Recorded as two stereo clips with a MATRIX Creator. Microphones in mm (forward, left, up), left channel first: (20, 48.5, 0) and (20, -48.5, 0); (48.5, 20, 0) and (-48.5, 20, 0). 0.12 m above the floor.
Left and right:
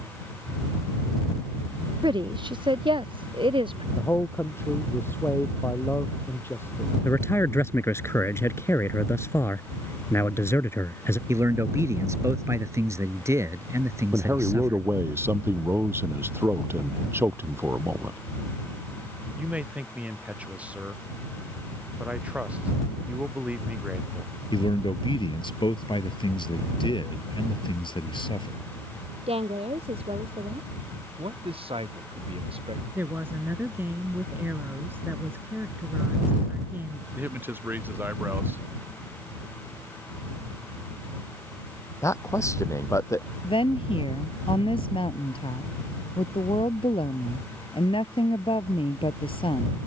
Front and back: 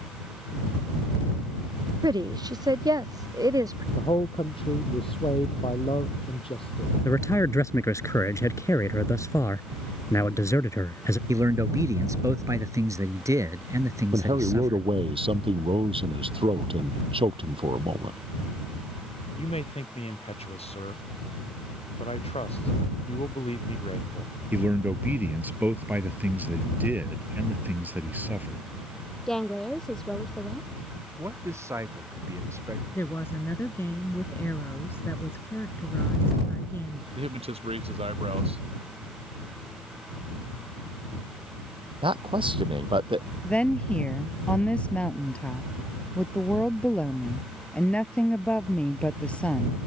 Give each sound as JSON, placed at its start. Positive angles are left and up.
{"t": 2.0, "sound": "a woman speaking", "azimuth_deg": -130}
{"t": 4.0, "sound": "a man speaking", "azimuth_deg": 25}
{"t": 7.0, "sound": "a man speaking", "azimuth_deg": 40}
{"t": 11.3, "sound": "a man speaking", "azimuth_deg": -140}
{"t": 14.1, "sound": "a man speaking", "azimuth_deg": -155}
{"t": 19.4, "sound": "a man speaking", "azimuth_deg": -15}
{"t": 24.5, "sound": "a man speaking", "azimuth_deg": 110}
{"t": 29.3, "sound": "a woman speaking", "azimuth_deg": -85}
{"t": 31.2, "sound": "a man speaking", "azimuth_deg": -115}
{"t": 33.0, "sound": "a woman speaking", "azimuth_deg": -45}
{"t": 37.1, "sound": "a man speaking", "azimuth_deg": -160}
{"t": 42.0, "sound": "a man speaking", "azimuth_deg": 150}
{"t": 43.4, "sound": "a woman speaking", "azimuth_deg": 75}